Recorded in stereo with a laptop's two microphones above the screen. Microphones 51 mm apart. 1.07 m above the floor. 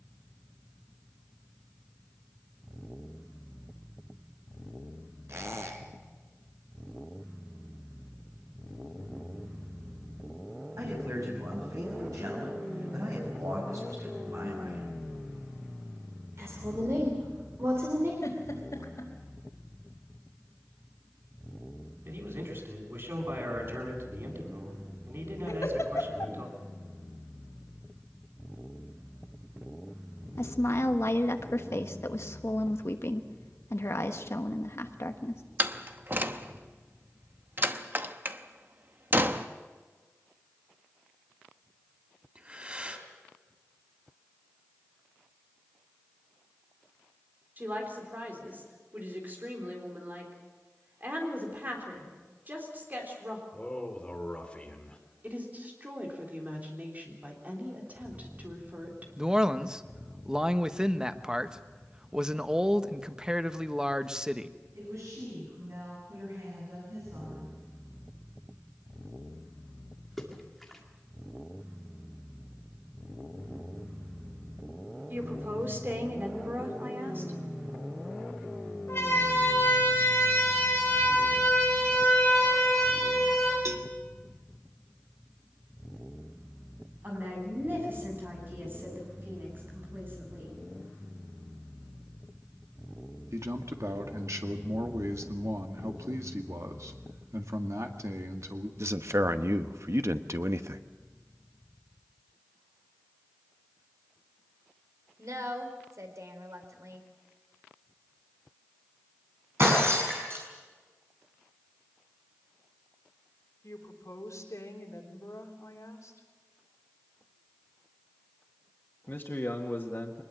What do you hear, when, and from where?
5.3 s a squeak: 60° right (ahead or behind), 2.5 m
10.8 s a man speaking: 80° right, 6 m
16.4 s a woman speaking: 60° right (ahead or behind), 3.5 m
18.2 s a giggle: 85° left, 4 m
22.1 s a man speaking: 55° right (ahead or behind), 8.5 m
25.5 s a giggle: 80° left, 3.5 m
30.4 s a woman speaking: 60° left (ahead or behind), 1.4 m
35.6 s a door slam: 40° right (ahead or behind), 0.8 m
42.4 s breathing: 25° right (ahead or behind), 3 m
47.6 s a woman speaking: 35° right (ahead or behind), 4 m
53.5 s a man speaking: 20° left (ahead or behind), 2.5 m
55.2 s a woman speaking: 35° right (ahead or behind), 3.5 m
59.2 s a man speaking: 15° right (ahead or behind), 1.2 m
64.7 s a woman speaking: 75° right (ahead or behind), 9.5 m
70.2 s a splash: 5° left (ahead or behind), 2 m
75.1 s a woman speaking: 45° right (ahead or behind), 3 m
78.9 s a siren: 50° left (ahead or behind), 6 m; by 83.5 s 5° left (ahead or behind), 9 m
83.7 s a cowbell: 70° right (ahead or behind), 1.6 m
87.0 s a woman speaking: 40° right (ahead or behind), 7 m
93.3 s a man speaking: 80° right, 2 m
98.8 s a man speaking: 65° right (ahead or behind), 1.2 m
105.2 s a woman speaking: 85° right, 3.5 m
109.6 s breaking glass: 55° right (ahead or behind), 6 m
113.6 s a woman speaking: 80° left, 3.5 m
119.1 s a man speaking: 45° left (ahead or behind), 1.8 m